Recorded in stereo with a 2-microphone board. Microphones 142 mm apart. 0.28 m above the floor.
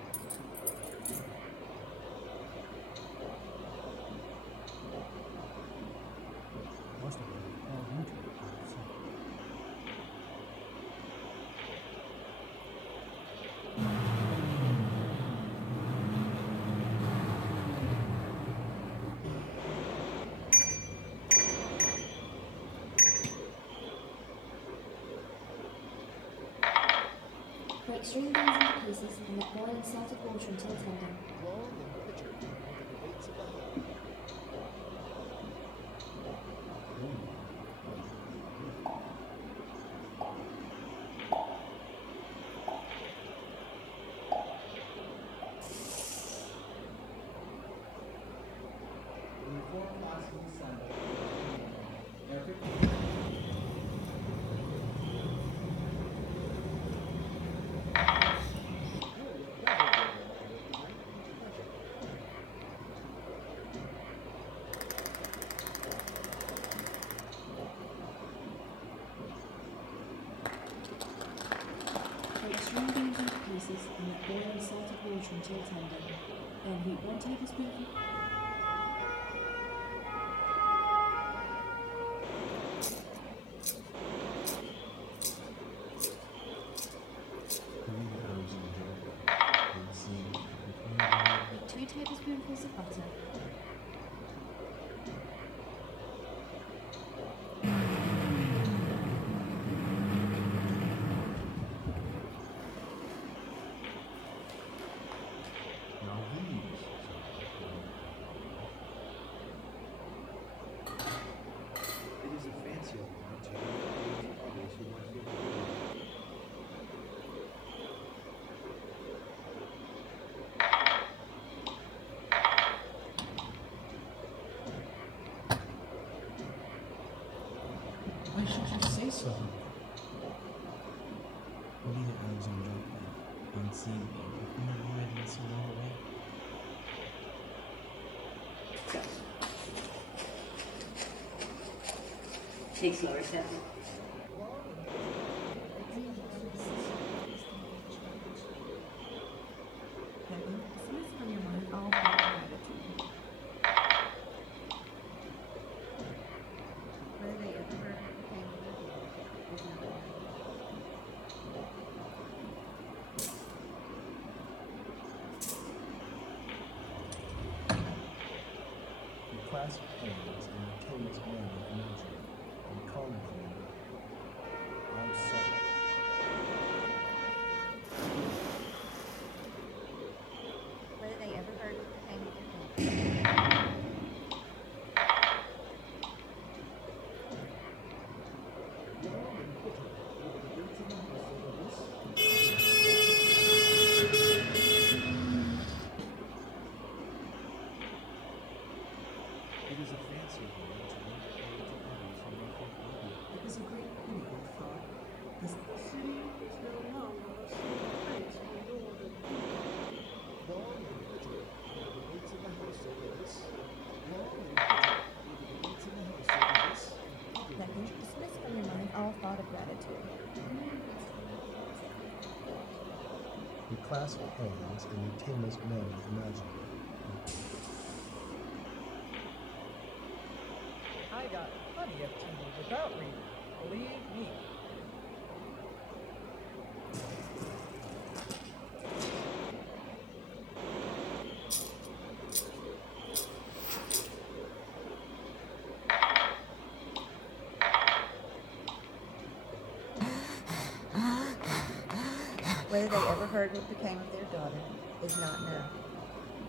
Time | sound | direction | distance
0.1 | keys jangling | 25° left (ahead or behind) | 1.2 m
7.0 | a man speaking | 20° right (ahead or behind) | 1.0 m
13.8 | a drill | 55° left (ahead or behind) | 9.5 m
17.0 | a drill | 35° left (ahead or behind) | 8.5 m
19.2 | a bicycle bell | 80° left | 5 m
23.2 | a drawer | 65° right (ahead or behind) | 1.2 m
27.9 | a woman speaking | 30° left (ahead or behind) | 5 m
31.4 | a man speaking | centre (ahead or behind) | 0.9 m
33.8 | a thud | 45° left (ahead or behind) | 1.8 m
37.0 | a man speaking | 60° left (ahead or behind) | 4.5 m
38.9 | a pop | 20° right (ahead or behind) | 4 m
45.6 | a rattle | 80° left | 9 m
49.4 | a woman speaking | 80° left | 8.5 m
52.6 | a bird | 55° left (ahead or behind) | 1.4 m
59.1 | a man speaking | 75° left (ahead or behind) | 4 m
64.7 | a rattle | 65° left (ahead or behind) | 1.3 m
70.5 | a clap | 35° left (ahead or behind) | 3 m
72.4 | a woman speaking | 55° left (ahead or behind) | 2.5 m
78.0 | a siren | 40° left (ahead or behind) | 4.5 m
82.8 | a dropped coin | 60° left (ahead or behind) | 1.0 m
87.9 | a man speaking | 35° left (ahead or behind) | 5.5 m
91.5 | a woman speaking | 5° left (ahead or behind) | 2 m
97.6 | a drill | 70° left (ahead or behind) | 5 m
101.2 | footsteps | 15° left (ahead or behind) | 8.5 m
106.0 | a man speaking | 30° left (ahead or behind) | 3.5 m
110.9 | dishes clattering | 35° left (ahead or behind) | 3.5 m
112.2 | a man speaking | centre (ahead or behind) | 5.5 m
123.2 | a drawer | 30° right (ahead or behind) | 0.6 m
128.1 | a man speaking | 35° left (ahead or behind) | 4.5 m
131.8 | a man speaking | 50° left (ahead or behind) | 1.6 m
138.8 | footsteps | 15° left (ahead or behind) | 1.9 m
144.3 | a man speaking | centre (ahead or behind) | 10 m
145.9 | a woman speaking | 50° left (ahead or behind) | 8 m
150.3 | a woman speaking | 10° right (ahead or behind) | 3 m
157.2 | a woman speaking | 10° left (ahead or behind) | 4 m
163.2 | crumpling | centre (ahead or behind) | 4.5 m
166.8 | a sliding door | 30° right (ahead or behind) | 2 m
169.3 | a man speaking | 20° right (ahead or behind) | 2 m
174.4 | a trumpet | 50° left (ahead or behind) | 2.5 m
177.8 | a splash | 25° left (ahead or behind) | 4.5 m
181.0 | a woman speaking | 5° right (ahead or behind) | 1.9 m
182.8 | an explosion | 65° right (ahead or behind) | 1.5 m
189.0 | a man speaking | 40° left (ahead or behind) | 3.5 m
192.2 | a car horn | 30° left (ahead or behind) | 2 m
196.0 | a snare drum | 50° right (ahead or behind) | 2.5 m
199.7 | a man speaking | 60° left (ahead or behind) | 2 m
203.3 | a woman speaking | 20° right (ahead or behind) | 4.5 m
205.7 | a woman speaking | 15° right (ahead or behind) | 3.5 m
210.4 | a man speaking | 30° right (ahead or behind) | 1.5 m
214.0 | a man speaking | 50° left (ahead or behind) | 3.5 m
217.6 | a woman speaking | 30° left (ahead or behind) | 1.0 m
220.4 | a woman speaking | 80° left | 10 m
223.7 | a man speaking | 25° left (ahead or behind) | 1.5 m
227.3 | frying | 80° left | 6.5 m
231.1 | a woman speaking | 15° right (ahead or behind) | 0.9 m
236.9 | crumpling | 25° left (ahead or behind) | 7 m
241.5 | a dropped coin | 60° left (ahead or behind) | 0.9 m
243.3 | a zipper | 70° left (ahead or behind) | 5 m
250.0 | breathing | centre (ahead or behind) | 0.5 m
252.7 | a woman speaking | 20° right (ahead or behind) | 1.0 m
255.1 | a buzzer | 60° left (ahead or behind) | 9 m